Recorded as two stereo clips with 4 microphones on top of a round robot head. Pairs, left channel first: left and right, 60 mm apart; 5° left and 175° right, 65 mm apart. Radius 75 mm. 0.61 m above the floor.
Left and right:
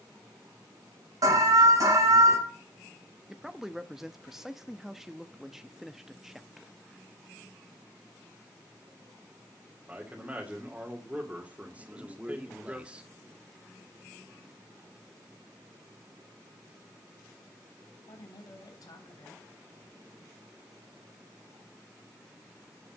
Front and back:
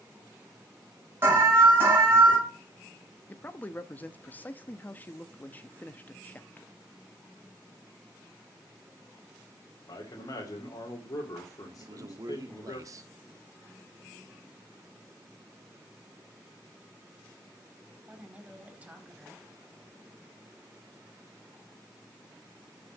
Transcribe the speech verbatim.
It probably represents precisely how she looked when she finished a chapter. I can imagine Arnold Rivers, for instance, was taking place.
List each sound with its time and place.
1.2 s an alarm: 115° right, 5.5 m
3.3 s a man speaking: 10° right, 0.9 m
9.9 s a man speaking: 25° right, 2.5 m
11.8 s a man speaking: 160° right, 1.3 m
18.1 s a woman speaking: 110° left, 4.5 m